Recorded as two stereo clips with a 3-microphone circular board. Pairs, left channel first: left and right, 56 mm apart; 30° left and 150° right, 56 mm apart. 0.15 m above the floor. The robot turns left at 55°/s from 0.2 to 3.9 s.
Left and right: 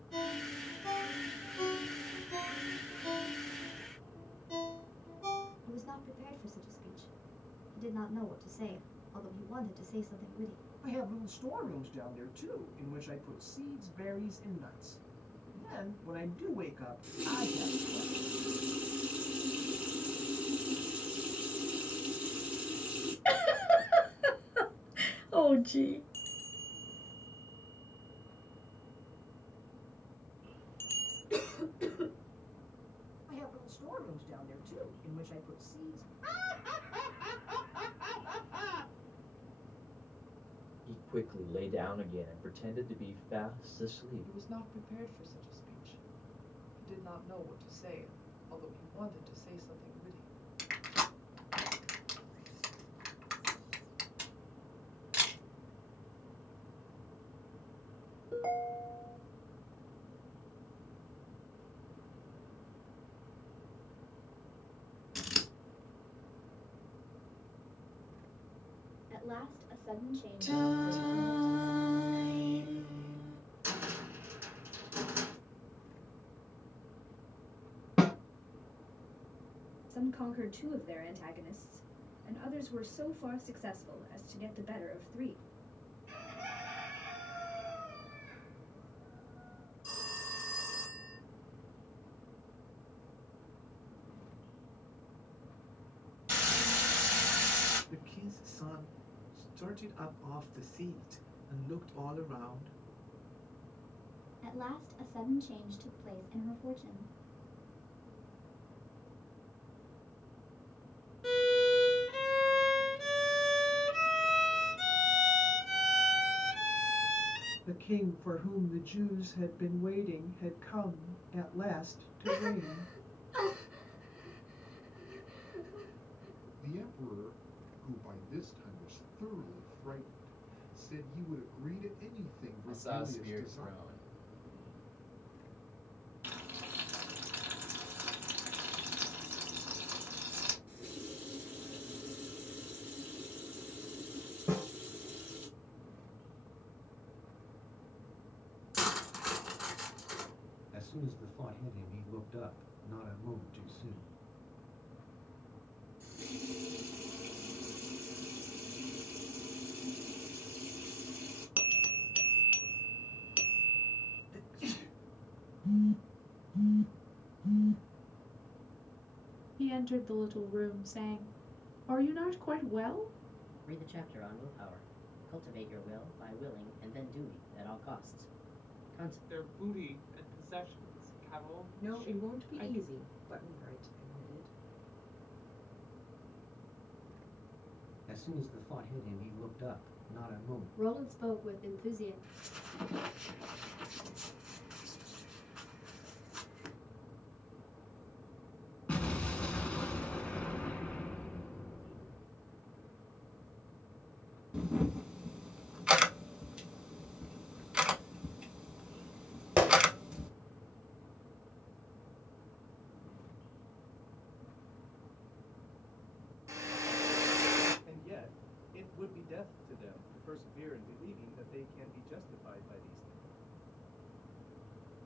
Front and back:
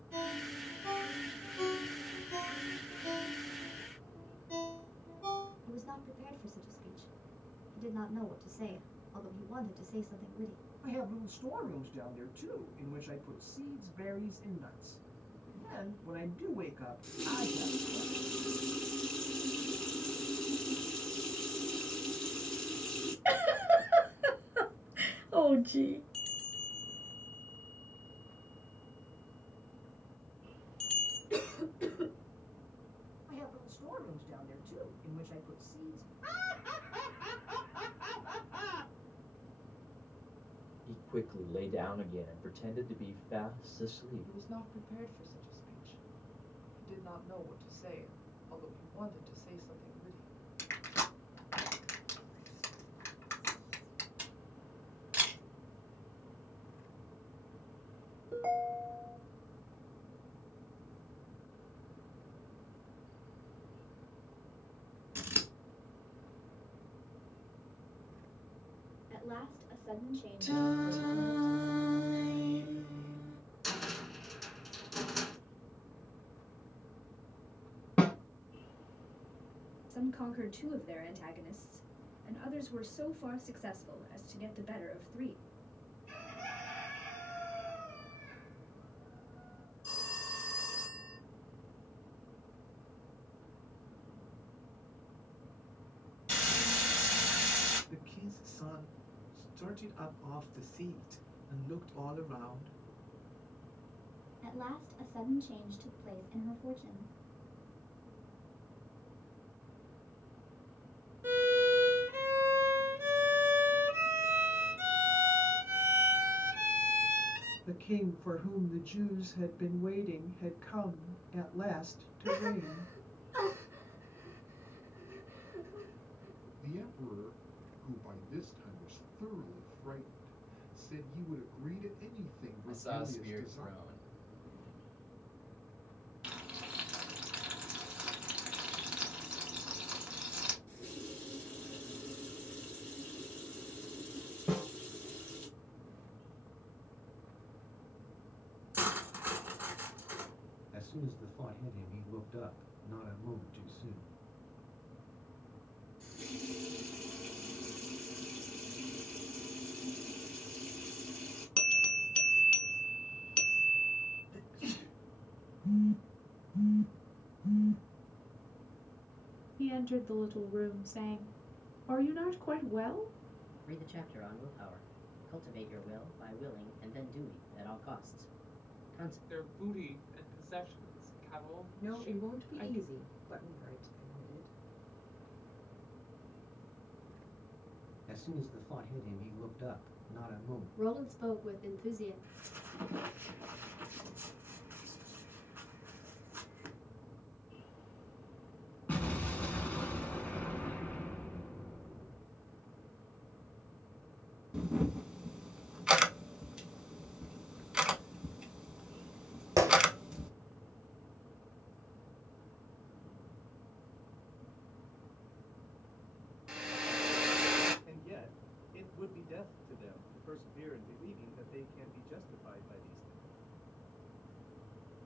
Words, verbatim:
He was not prepared for such a speech. He did not know what to say, although he wanted to say something witty. I have little storerooms down there, too, in which I put seeds, berries, and nuts. And then, when I do wake up, I have to Oh, gee. I have little storerooms down there, too, in which I put seeds. He quickly lay down again and pretended to be fast asleep. He was not prepared for such a speech. He did not know what to say, although he wanted to say something witty. At last, a sudden change. Time. Some conquered two of their antagonists, and others were so far successful as to get the better of three. The king's son started up off the seat and looked all around. At last, a sudden change took place in her fortune. The king for whom the Jews had been waiting had come at last to reign. The emperor, who by this time was thoroughly frightened, said he would agree to anything Virgilius desired. As soon as the thought hit him, he looked up, not a moment too soon. He entered the little room, saying, "Are you not quite well?" Read the chapter on willpower. Cultivate your will by willing and then doing at all costs. Concept. Their booty and possessions, Carol. No, it won't be I easy, Button-Bright admitted. As soon as the thought hit him, he looked up, not a moment. Roland spoke with enthusiasm. It would be death to them to persevere in believing that they can be justified by these things.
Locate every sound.
0.1 s a ringtone: straight behind, 1.6 m; by 5.6 s 25° right, 1.6 m
5.7 s a woman speaking: 150° left, 1.0 m
10.8 s a man speaking: 145° right, 1.8 m
17.0 s a running tap: 40° right, 0.9 m
23.2 s a giggle: 155° left, 0.7 m
26.1 s a bell: 105° left, 0.6 m
31.3 s a cough: 50° left, 1.1 m
33.3 s a man speaking: 175° right, 1.6 m
36.2 s laughter: 20° right, 1.3 m
40.9 s a man speaking: 30° right, 2.5 m
44.2 s a woman speaking: 15° right, 1.4 m
50.6 s crushing: 10° right, 1.6 m
54.2 s a camera shutter: 115° right, 1.6 m
58.3 s a ringtone: 130° right, 0.8 m
65.2 s scissors: 175° right, 0.8 m
69.1 s a woman speaking: 30° right, 2.5 m
70.4 s singing: 25° right, 2 m
73.6 s a cupboard door: 60° right, 0.5 m
78.0 s a snare drum: 10° right, 0.6 m
79.9 s a woman speaking: 40° right, 2 m
86.1 s a bird: 30° right, 2.5 m
89.8 s a phone ringing: 35° right, 2 m
96.3 s frying: 35° right, 2.5 m
97.9 s a man speaking: 30° right, 1.6 m
104.4 s a woman speaking: straight behind, 1.5 m
111.2 s a violin: straight behind, 0.6 m
117.7 s a woman speaking: 75° left, 1.2 m
122.2 s a gasp: 155° right, 1.1 m
126.6 s a man speaking: 115° right, 1.0 m
132.7 s a man speaking: 45° right, 2.5 m
136.2 s frying: 90° right, 0.9 m
140.7 s a running tap: 30° right, 1.6 m
144.5 s a snare drum: 55° right, 1.5 m
148.7 s cutlery clinking: 170° right, 0.8 m
150.7 s a man speaking: 45° left, 1.1 m
156.0 s a running tap: 40° right, 1.7 m
161.6 s a bell: 40° right, 0.7 m
164.3 s a sneeze: 15° right, 2.0 m
165.6 s a phone buzzing: 5° right, 1.7 m
169.6 s a woman speaking: 5° left, 1.4 m
173.7 s a man speaking: 35° right, 2.5 m
179.3 s a woman speaking: 45° right, 2.5 m
181.8 s a woman speaking: 10° left, 1.2 m
188.1 s a man speaking: 60° left, 1.5 m
190.8 s a woman speaking: 135° left, 1.2 m
192.2 s a squeak: 165° right, 0.6 m
198.9 s an explosion: 45° left, 0.6 m
204.5 s a camera shutter: 120° right, 0.5 m
209.6 s a gunshot: 155° right, 0.9 m
216.5 s a hair dryer: 75° right, 0.6 m
217.8 s a man speaking: 20° right, 1.3 m